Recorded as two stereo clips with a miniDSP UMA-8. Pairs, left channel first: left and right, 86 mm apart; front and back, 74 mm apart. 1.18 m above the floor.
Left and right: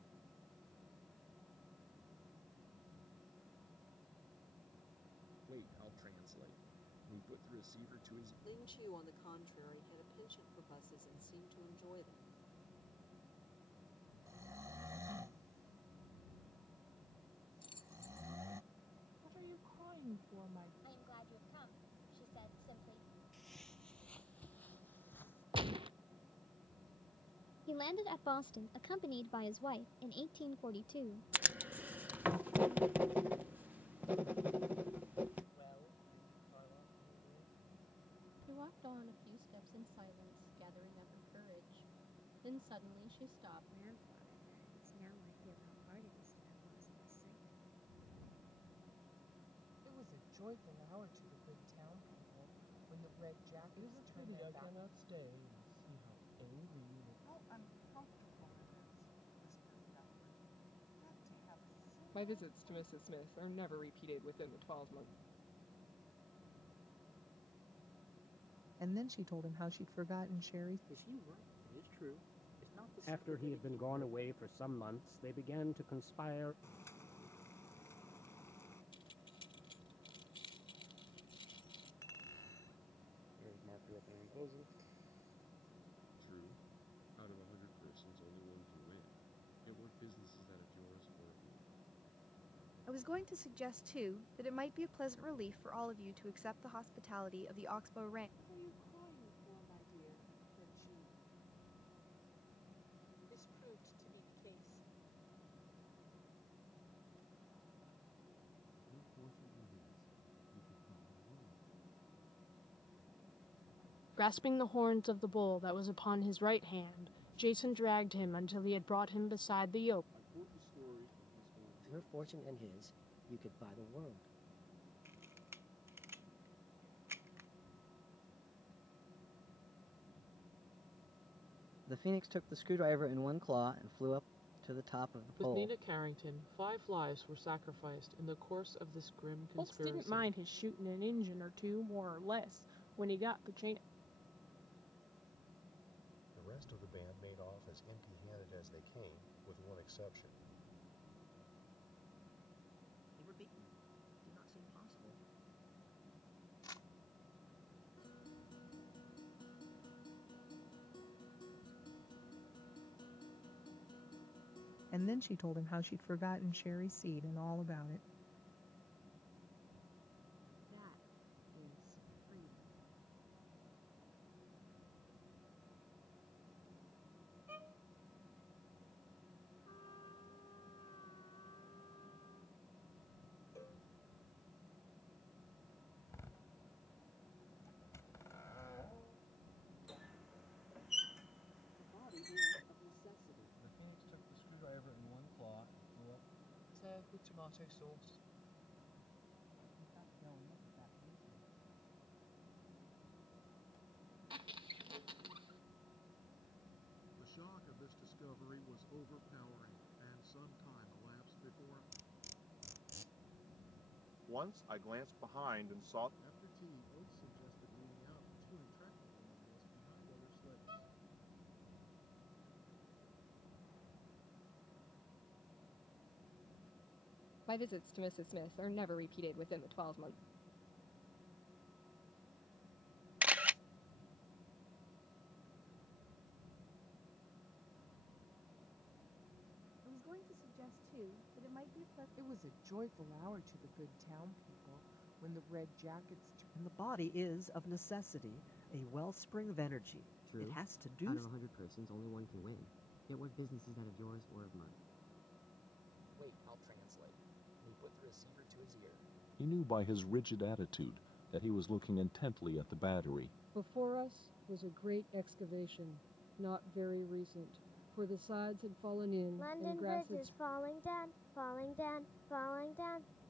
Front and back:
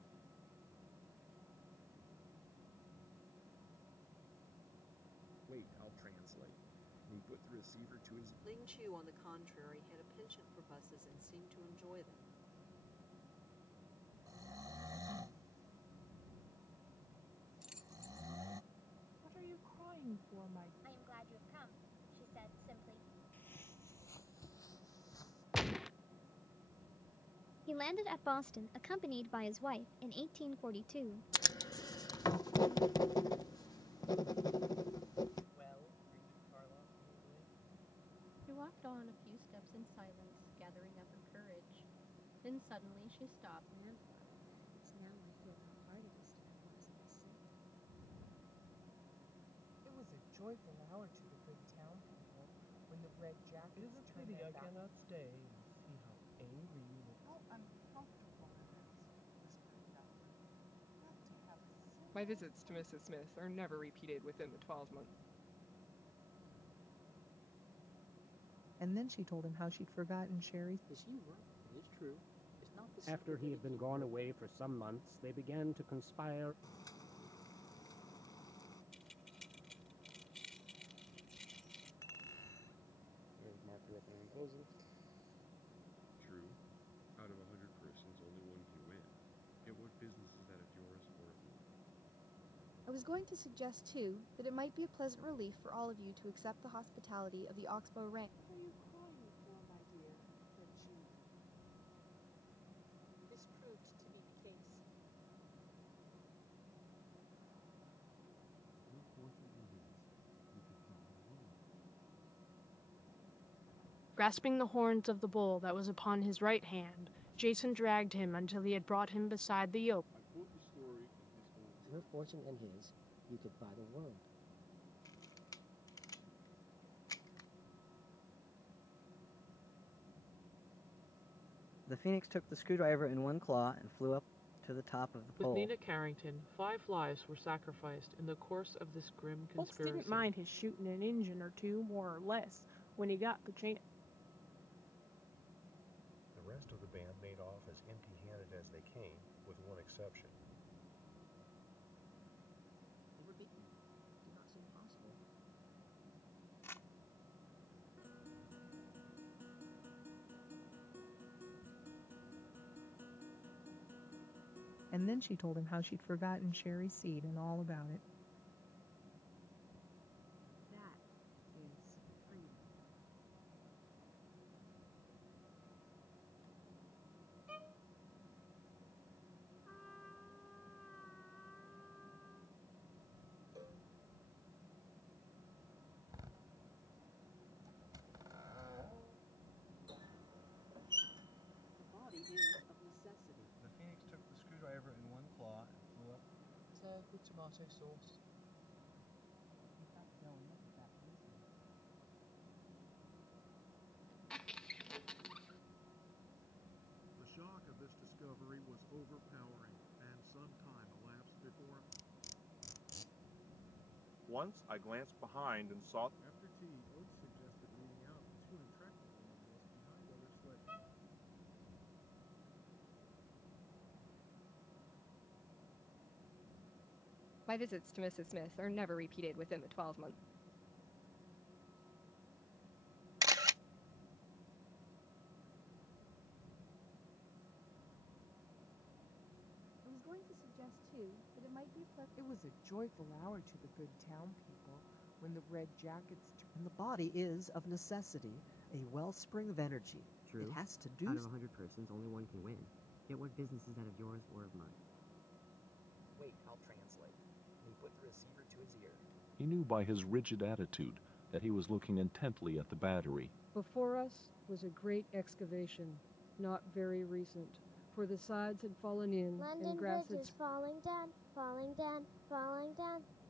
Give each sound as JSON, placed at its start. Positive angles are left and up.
{"t": 5.5, "sound": "a man speaking", "azimuth_deg": -130}
{"t": 8.4, "sound": "a woman speaking", "azimuth_deg": 105}
{"t": 14.3, "sound": "snoring", "azimuth_deg": -145}
{"t": 17.6, "sound": "keys jangling", "azimuth_deg": 100}
{"t": 19.2, "sound": "a woman speaking", "azimuth_deg": -130}
{"t": 20.8, "sound": "a woman speaking", "azimuth_deg": 115}
{"t": 23.3, "sound": "footsteps", "azimuth_deg": -5}
{"t": 25.5, "sound": "a gunshot", "azimuth_deg": -95}
{"t": 27.7, "sound": "a woman speaking", "azimuth_deg": 80}
{"t": 31.3, "sound": "writing", "azimuth_deg": -20}
{"t": 35.5, "sound": "a man speaking", "azimuth_deg": 70}
{"t": 38.5, "sound": "a woman speaking", "azimuth_deg": -110}
{"t": 43.7, "sound": "a woman speaking", "azimuth_deg": -150}
{"t": 49.9, "sound": "a woman speaking", "azimuth_deg": -135}
{"t": 53.8, "sound": "a woman speaking", "azimuth_deg": -115}
{"t": 57.2, "sound": "a woman speaking", "azimuth_deg": 140}
{"t": 62.1, "sound": "a woman speaking", "azimuth_deg": 90}
{"t": 68.8, "sound": "a woman speaking", "azimuth_deg": -135}
{"t": 70.9, "sound": "a man speaking", "azimuth_deg": -150}
{"t": 73.1, "sound": "a man speaking", "azimuth_deg": 135}
{"t": 76.6, "sound": "boiling", "azimuth_deg": 30}
{"t": 78.9, "sound": "keys jangling", "azimuth_deg": 85}
{"t": 82.0, "sound": "a clink", "azimuth_deg": 40}
{"t": 83.4, "sound": "writing", "azimuth_deg": -145}
{"t": 86.2, "sound": "a man speaking", "azimuth_deg": 65}
{"t": 92.9, "sound": "a woman speaking", "azimuth_deg": -170}
{"t": 98.4, "sound": "a woman speaking", "azimuth_deg": 40}
{"t": 103.3, "sound": "a woman speaking", "azimuth_deg": 140}
{"t": 108.8, "sound": "a man speaking", "azimuth_deg": 50}
{"t": 114.2, "sound": "a woman speaking", "azimuth_deg": 80}
{"t": 120.1, "sound": "a man speaking", "azimuth_deg": -110}
{"t": 121.8, "sound": "a man speaking", "azimuth_deg": 180}
{"t": 125.0, "sound": "a camera shutter", "azimuth_deg": -30}
{"t": 131.9, "sound": "a man speaking", "azimuth_deg": -55}
{"t": 135.4, "sound": "a woman speaking", "azimuth_deg": -110}
{"t": 139.6, "sound": "a woman speaking", "azimuth_deg": -130}
{"t": 146.4, "sound": "a man speaking", "azimuth_deg": 120}
{"t": 153.2, "sound": "a man speaking", "azimuth_deg": -175}
{"t": 156.6, "sound": "crumpling", "azimuth_deg": 55}
{"t": 158.0, "sound": "a guitar", "azimuth_deg": 115}
{"t": 164.9, "sound": "a woman speaking", "azimuth_deg": 45}
{"t": 170.7, "sound": "a woman speaking", "azimuth_deg": -130}
{"t": 177.5, "sound": "a violin", "azimuth_deg": -125}
{"t": 179.7, "sound": "a trumpet", "azimuth_deg": 80}
{"t": 183.6, "sound": "a cowbell", "azimuth_deg": 145}
{"t": 186.1, "sound": "a door slam", "azimuth_deg": 145}
{"t": 189.9, "sound": "a squeak", "azimuth_deg": -175}
{"t": 191.7, "sound": "a man speaking", "azimuth_deg": 100}
{"t": 193.6, "sound": "a man speaking", "azimuth_deg": 95}
{"t": 196.8, "sound": "a woman speaking", "azimuth_deg": 170}
{"t": 199.8, "sound": "a man speaking", "azimuth_deg": -140}
{"t": 204.3, "sound": "a squeak", "azimuth_deg": -80}
{"t": 207.2, "sound": "a man speaking", "azimuth_deg": 130}
{"t": 211.9, "sound": "cutlery clinking", "azimuth_deg": -35}
{"t": 214.3, "sound": "a man speaking", "azimuth_deg": -125}
{"t": 216.2, "sound": "a man speaking", "azimuth_deg": 55}
{"t": 220.7, "sound": "a violin", "azimuth_deg": -110}
{"t": 227.5, "sound": "a woman speaking", "azimuth_deg": 80}
{"t": 233.2, "sound": "a camera shutter", "azimuth_deg": -160}
{"t": 239.8, "sound": "a woman speaking", "azimuth_deg": -145}
{"t": 242.2, "sound": "a woman speaking", "azimuth_deg": -45}
{"t": 246.6, "sound": "a man speaking", "azimuth_deg": 35}
{"t": 250.3, "sound": "a man speaking", "azimuth_deg": 120}
{"t": 256.2, "sound": "a man speaking", "azimuth_deg": -130}
{"t": 259.4, "sound": "a man speaking", "azimuth_deg": 110}
{"t": 263.6, "sound": "a woman speaking", "azimuth_deg": -80}
{"t": 269.4, "sound": "singing", "azimuth_deg": 160}